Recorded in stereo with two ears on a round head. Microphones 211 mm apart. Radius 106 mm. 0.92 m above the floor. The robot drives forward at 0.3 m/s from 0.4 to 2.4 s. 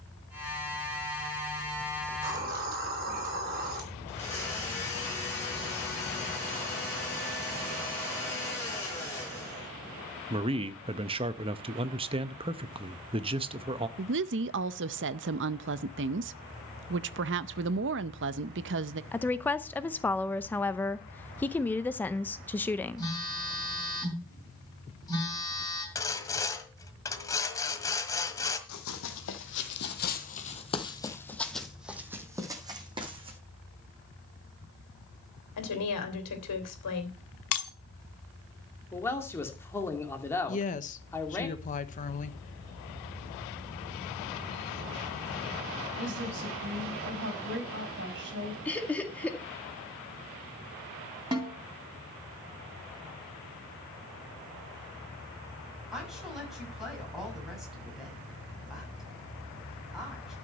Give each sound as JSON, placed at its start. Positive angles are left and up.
{"t": 2.1, "sound": "a hiss", "side_deg": -40, "distance_m": 5.0}
{"t": 4.1, "sound": "a blender", "side_deg": 10, "distance_m": 6.0}
{"t": 10.3, "sound": "a man speaking", "side_deg": -25, "distance_m": 0.6}
{"t": 14.0, "sound": "a woman speaking", "side_deg": -50, "distance_m": 0.5}
{"t": 19.1, "sound": "a woman speaking", "side_deg": 10, "distance_m": 0.6}
{"t": 23.0, "sound": "a phone buzzing", "side_deg": 15, "distance_m": 5.5}
{"t": 25.9, "sound": "sawing", "side_deg": 15, "distance_m": 1.6}
{"t": 28.7, "sound": "running footsteps", "side_deg": 65, "distance_m": 2.0}
{"t": 35.6, "sound": "a woman speaking", "side_deg": 80, "distance_m": 3.0}
{"t": 37.5, "sound": "breaking glass", "side_deg": 65, "distance_m": 1.6}
{"t": 38.9, "sound": "a man speaking", "side_deg": 10, "distance_m": 2.0}
{"t": 40.5, "sound": "a woman speaking", "side_deg": 35, "distance_m": 1.0}
{"t": 46.0, "sound": "a woman speaking", "side_deg": -50, "distance_m": 4.0}
{"t": 48.6, "sound": "laughter", "side_deg": 5, "distance_m": 2.0}
{"t": 51.3, "sound": "a snare drum", "side_deg": -20, "distance_m": 3.5}
{"t": 55.9, "sound": "a woman speaking", "side_deg": 0, "distance_m": 6.5}